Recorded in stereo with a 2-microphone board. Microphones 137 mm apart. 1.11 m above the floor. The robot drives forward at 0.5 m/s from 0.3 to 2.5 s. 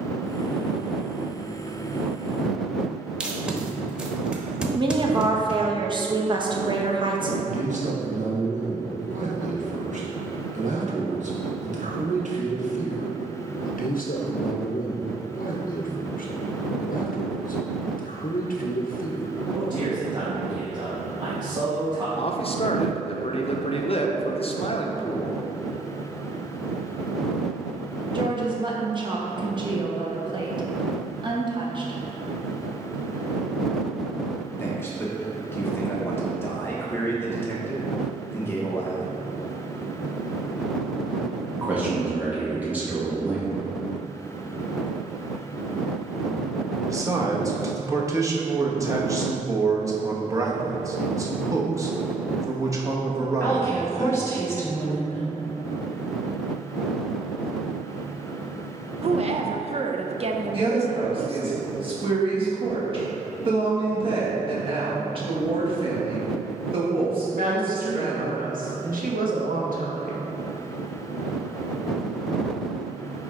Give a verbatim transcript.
Many of our failures sweep us to greater heights. Get something done with it quietly first, and afterwards, encourage feel the fear. Get something done with it quietly first, and afterwards, encourage feel the fear. Oh, tears of time to get done. I'm so tired. Off he started, lipperty lipperty lip for the smiling pool. George's mutton chop congealed on the plate, untouched. Thanks, but do you think I want to die? Queried the detective and gave a laugh. Question was regularly considerably. Besides, to the partition were attached some boards on brackets and some hooks, from which hung a variety of horse tasting women. Whoever heard of getting the other house is Squeery's porch, belonging then and now to the Ward family. The Wolves married Sister Grandma, and she was a long time.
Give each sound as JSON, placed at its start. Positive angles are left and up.
{"t": 3.2, "sound": "tape being pulled", "side_deg": -5, "distance_m": 0.9}
{"t": 4.8, "sound": "a woman speaking", "side_deg": -35, "distance_m": 0.8}
{"t": 7.4, "sound": "a man speaking", "side_deg": -60, "distance_m": 1.4}
{"t": 13.7, "sound": "a man speaking", "side_deg": 80, "distance_m": 0.6}
{"t": 19.5, "sound": "a man speaking", "side_deg": -30, "distance_m": 1.2}
{"t": 22.2, "sound": "a man speaking", "side_deg": 45, "distance_m": 0.6}
{"t": 28.1, "sound": "a woman speaking", "side_deg": -35, "distance_m": 1.1}
{"t": 34.6, "sound": "a man speaking", "side_deg": 15, "distance_m": 1.0}
{"t": 41.5, "sound": "a man speaking", "side_deg": -10, "distance_m": 1.4}
{"t": 46.9, "sound": "a man speaking", "side_deg": -25, "distance_m": 0.9}
{"t": 53.4, "sound": "a woman speaking", "side_deg": 20, "distance_m": 1.5}
{"t": 59.0, "sound": "a woman speaking", "side_deg": -50, "distance_m": 0.6}
{"t": 60.5, "sound": "a woman speaking", "side_deg": -40, "distance_m": 1.9}
{"t": 67.3, "sound": "a woman speaking", "side_deg": -85, "distance_m": 1.3}